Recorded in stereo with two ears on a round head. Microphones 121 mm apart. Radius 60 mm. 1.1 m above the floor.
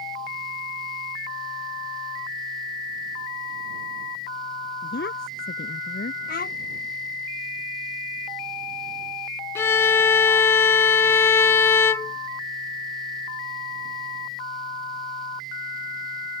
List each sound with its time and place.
4.8 s a woman speaking: 90° left
6.3 s a child speaking: 75° left (ahead or behind)
9.6 s a violin: 20° left (ahead or behind)